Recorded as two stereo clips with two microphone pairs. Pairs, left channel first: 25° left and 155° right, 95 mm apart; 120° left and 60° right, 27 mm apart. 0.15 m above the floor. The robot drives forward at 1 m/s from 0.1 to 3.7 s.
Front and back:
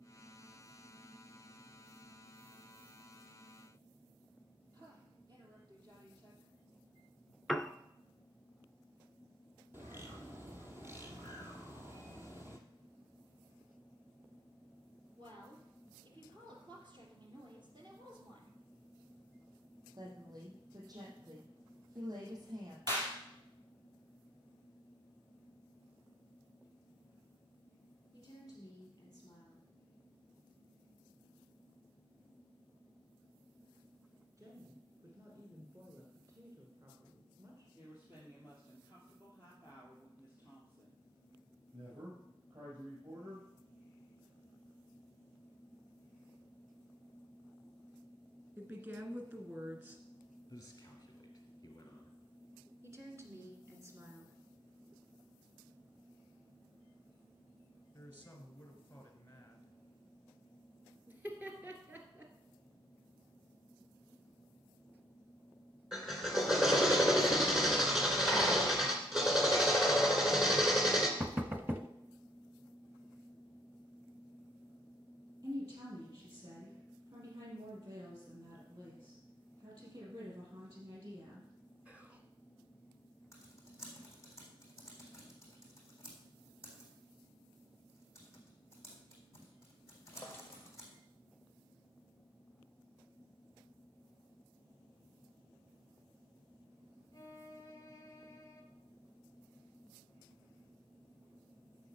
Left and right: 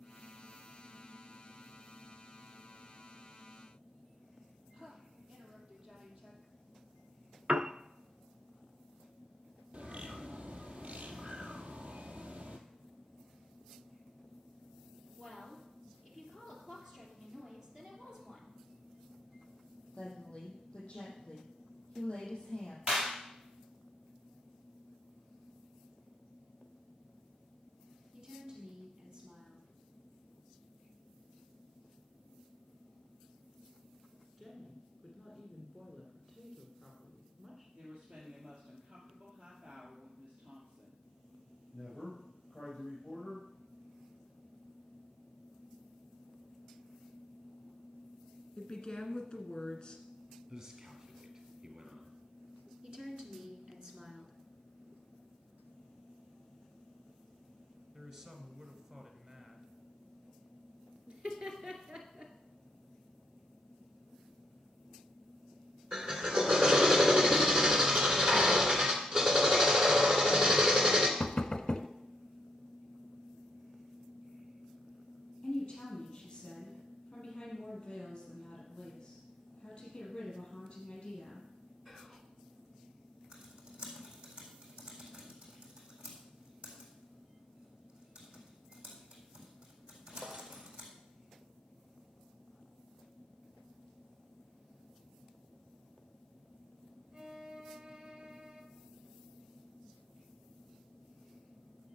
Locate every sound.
4.7 s a woman speaking: 115° right, 3.5 m
7.5 s a piano: 60° right, 0.5 m
9.7 s a bird: 90° right, 1.3 m
15.2 s a woman speaking: 130° right, 3 m
19.9 s a woman speaking: 165° left, 5 m
22.9 s a clap: 115° right, 3.5 m
28.1 s a woman speaking: 25° right, 4 m
34.4 s a woman speaking: 135° right, 1.7 m
37.8 s a woman speaking: 90° right, 3 m
41.7 s a man speaking: 170° right, 4 m
48.6 s a woman speaking: 165° left, 2 m
50.5 s a man speaking: 20° right, 3 m
52.8 s a woman speaking: 110° right, 2 m
57.9 s a man speaking: 30° right, 1.8 m
61.1 s laughter: 90° right, 2 m
65.9 s a drill: 70° right, 2.0 m
71.2 s knocking: 160° left, 0.8 m
75.4 s a woman speaking: 175° left, 5 m
81.8 s whispering: 110° right, 1.3 m
83.3 s typing on a keyboard: 30° right, 4 m
90.1 s a drawer: 40° right, 1.7 m
97.1 s a violin: 25° right, 1.7 m